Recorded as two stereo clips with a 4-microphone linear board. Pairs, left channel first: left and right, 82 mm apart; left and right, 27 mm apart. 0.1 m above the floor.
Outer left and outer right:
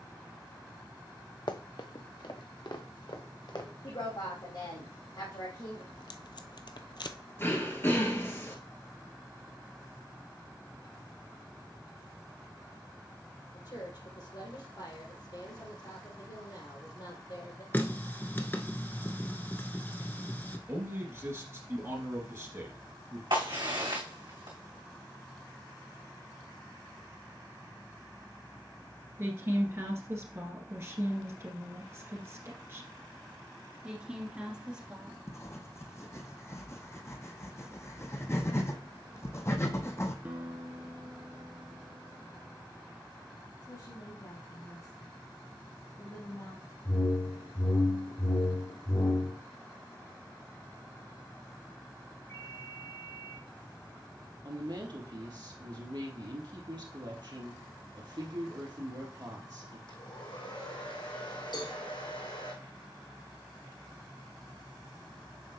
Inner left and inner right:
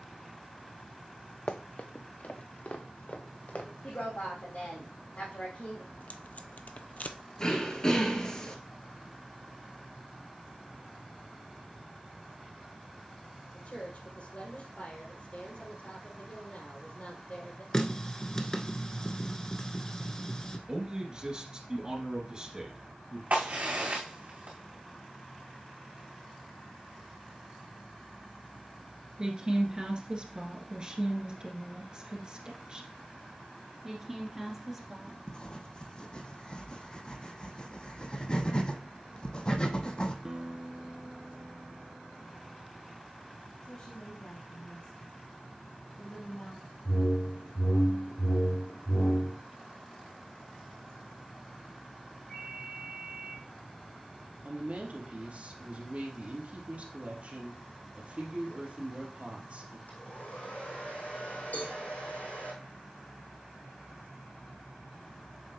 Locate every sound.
1.5 s running footsteps: 65° left (ahead or behind), 0.7 m
3.8 s a woman speaking: 65° left (ahead or behind), 3.5 m
5.9 s tape being pulled: 65° left (ahead or behind), 0.5 m
7.4 s throat clearing: 30° left (ahead or behind), 1.1 m
13.5 s a woman speaking: 60° left (ahead or behind), 2.5 m
17.7 s a running tap: 25° left (ahead or behind), 0.8 m
20.7 s a man speaking: 35° right (ahead or behind), 2 m
23.3 s a crack: 70° right (ahead or behind), 3 m
29.2 s a woman speaking: 35° right (ahead or behind), 1.4 m
33.8 s a woman speaking: 15° right (ahead or behind), 1.5 m
35.3 s writing: 35° left (ahead or behind), 0.8 m
40.2 s a guitar: 20° right (ahead or behind), 0.9 m
43.6 s a woman speaking: 40° left (ahead or behind), 2.0 m
46.9 s a whoosh: 55° left (ahead or behind), 1.3 m
52.3 s a ringtone: 70° left (ahead or behind), 4 m
54.5 s a woman speaking: 60° right (ahead or behind), 2.5 m
59.9 s a hair dryer: 75° left (ahead or behind), 4 m
61.5 s a cowbell: 70° left (ahead or behind), 4 m